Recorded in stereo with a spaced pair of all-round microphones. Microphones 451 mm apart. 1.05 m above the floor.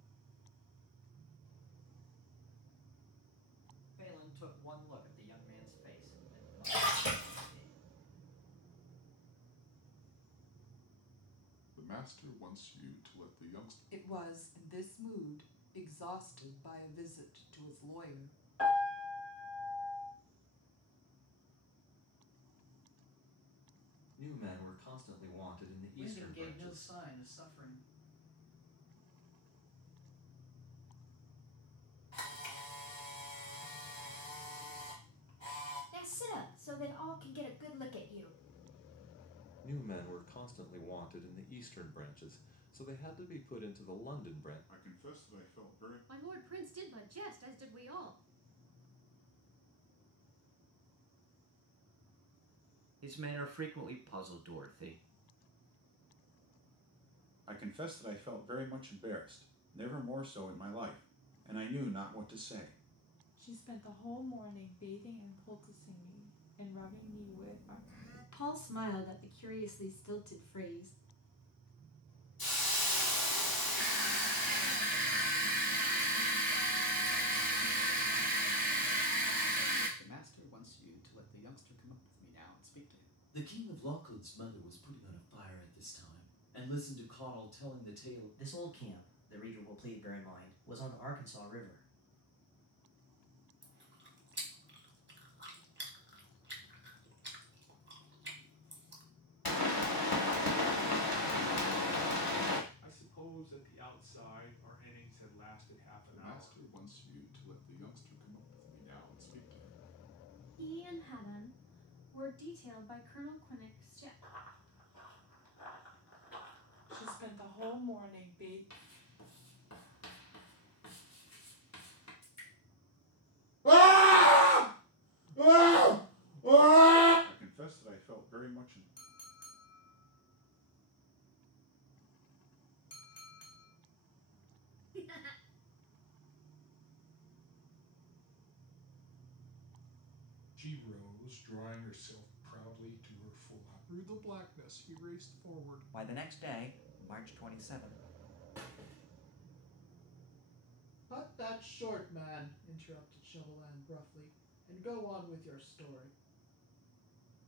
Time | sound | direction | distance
4.0 | a man speaking | 40° left (ahead or behind) | 1.0 m
6.6 | a splash | 40° left (ahead or behind) | 1.4 m
11.8 | a man speaking | 60° left (ahead or behind) | 0.8 m
13.9 | a woman speaking | 55° left (ahead or behind) | 0.8 m
18.6 | a piano | 30° left (ahead or behind) | 2.5 m
24.2 | a man speaking | 50° left (ahead or behind) | 1.9 m
26.0 | a man speaking | 40° left (ahead or behind) | 3 m
32.1 | a camera shutter | 75° left (ahead or behind) | 1.3 m
35.9 | a woman speaking | 80° left | 0.9 m
39.6 | a man speaking | 20° left (ahead or behind) | 0.6 m
44.7 | a man speaking | 15° left (ahead or behind) | 1.0 m
46.1 | a woman speaking | 35° right (ahead or behind) | 0.5 m
53.0 | a man speaking | 35° right (ahead or behind) | 0.6 m
57.5 | a man speaking | 10° right (ahead or behind) | 0.7 m
63.4 | a woman speaking | 35° left (ahead or behind) | 1.3 m
66.8 | a phone buzzing | 35° left (ahead or behind) | 2.5 m
68.3 | a woman speaking | 40° left (ahead or behind) | 0.8 m
72.4 | a hiss | 50° left (ahead or behind) | 0.9 m
73.8 | crushing | 20° right (ahead or behind) | 0.7 m
80.0 | a man speaking | 45° left (ahead or behind) | 0.8 m
83.3 | a man speaking | 55° left (ahead or behind) | 2.5 m
88.4 | a man speaking | 50° left (ahead or behind) | 1.7 m
93.6 | chewing | 25° right (ahead or behind) | 0.7 m
99.5 | a pop | 55° left (ahead or behind) | 1.2 m
102.8 | a man speaking | 55° left (ahead or behind) | 2.5 m
106.1 | a man speaking | 45° left (ahead or behind) | 1.1 m
110.6 | a woman speaking | 60° left (ahead or behind) | 1.3 m
114.2 | running footsteps | 60° left (ahead or behind) | 1.9 m
116.9 | a woman speaking | 70° left (ahead or behind) | 2.5 m
118.7 | writing | 35° left (ahead or behind) | 0.9 m
122.2 | dripping | 35° left (ahead or behind) | 1.7 m
123.7 | a scream | 20° left (ahead or behind) | 0.9 m
127.2 | a man speaking | 5° right (ahead or behind) | 0.9 m
129.0 | a clink | 65° left (ahead or behind) | 0.8 m
134.9 | laughter | 25° left (ahead or behind) | 2.0 m
140.6 | a man speaking | 70° left (ahead or behind) | 1.6 m
143.9 | a woman speaking | 40° right (ahead or behind) | 0.6 m
145.9 | a man speaking | 75° left (ahead or behind) | 0.6 m
148.6 | a squeak | 5° right (ahead or behind) | 0.7 m
151.1 | a woman speaking | 20° left (ahead or behind) | 0.8 m